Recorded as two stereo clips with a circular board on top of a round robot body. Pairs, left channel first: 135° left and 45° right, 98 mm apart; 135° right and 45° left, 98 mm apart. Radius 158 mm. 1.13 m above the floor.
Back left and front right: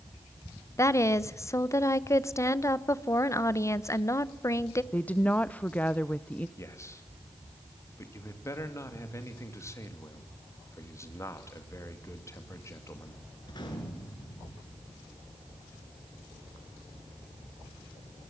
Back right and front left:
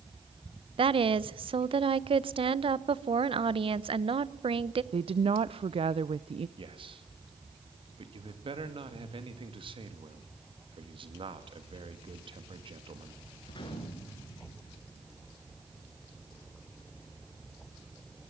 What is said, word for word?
That is, so that I could stand up before an audience and not bring... Di- they did not foregather with the... Yes. But you had better not have anything to say to him, for he is not a very good-tempered gentleman.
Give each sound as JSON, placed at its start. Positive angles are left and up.
{"t": 0.8, "sound": "a woman speaking", "azimuth_deg": 75, "distance_m": 0.9}
{"t": 4.9, "sound": "a woman speaking", "azimuth_deg": 60, "distance_m": 0.6}
{"t": 6.6, "sound": "a man speaking", "azimuth_deg": 75, "distance_m": 2.5}
{"t": 13.4, "sound": "a gunshot", "azimuth_deg": -175, "distance_m": 3.5}